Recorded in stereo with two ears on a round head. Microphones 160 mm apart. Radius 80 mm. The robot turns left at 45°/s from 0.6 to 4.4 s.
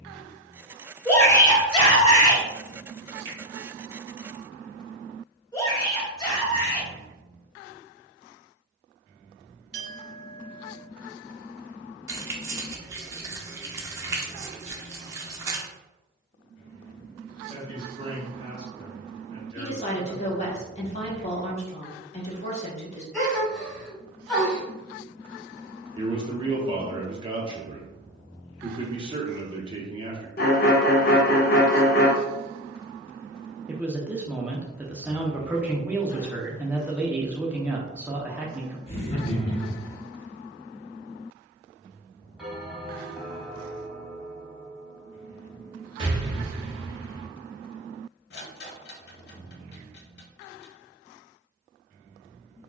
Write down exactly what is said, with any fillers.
He decided to go west and find Paul Armstrong and to force him to dis- Here was the real father of his godchildren, who could be certain of their taking after him. It was at this moment that the sound of approaching wheels was heard, and that the ladies, looking up, saw a hackney.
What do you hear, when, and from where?
1.1 s a shout: 165° left, 1.6 m; by 2.4 s 105° left, 1.6 m
3.2 s a finger snap: 20° right (ahead or behind), 1.9 m; by 3.4 s 15° right (ahead or behind), 1.9 m
5.5 s a shout: 20° left (ahead or behind), 1.3 m
9.7 s a clink: 50° right (ahead or behind), 1.2 m
12.1 s keys jangling: 15° right (ahead or behind), 0.5 m
14.7 s whispering: 35° right (ahead or behind), 0.9 m
17.5 s a man speaking: 30° right (ahead or behind), 1.7 m
19.6 s a woman speaking: 40° left (ahead or behind), 1.0 m
23.1 s a gasp: centre (ahead or behind), 1.5 m
26.0 s a man speaking: 25° right (ahead or behind), 0.9 m
30.4 s a violin: 55° left (ahead or behind), 0.7 m
33.7 s a man speaking: 10° right (ahead or behind), 0.6 m
38.9 s laughter: 35° left (ahead or behind), 0.8 m
42.4 s a bell: centre (ahead or behind), 1.2 m
46.0 s an explosion: 30° right (ahead or behind), 1.1 m
48.3 s a rattle: 65° left (ahead or behind), 0.7 m